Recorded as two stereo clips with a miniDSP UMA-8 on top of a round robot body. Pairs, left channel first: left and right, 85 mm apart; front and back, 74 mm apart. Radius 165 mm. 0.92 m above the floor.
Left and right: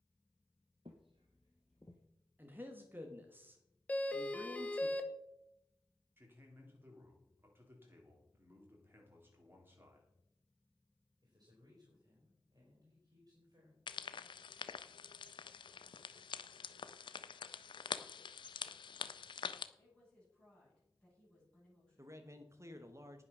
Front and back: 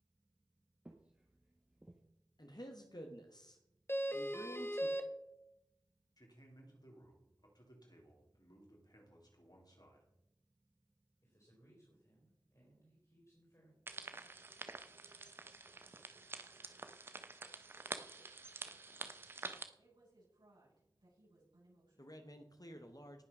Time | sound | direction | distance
0.8 | footsteps | 110° right | 1.1 m
2.4 | a man speaking | 25° right | 1.4 m
3.9 | a doorbell | 30° left | 1.5 m
6.2 | a man speaking | 25° right | 3.5 m
11.2 | a man speaking | 45° right | 4 m
13.9 | frying | 120° left | 0.5 m
19.8 | a woman speaking | 165° left | 9 m
22.0 | a man speaking | 35° right | 1.1 m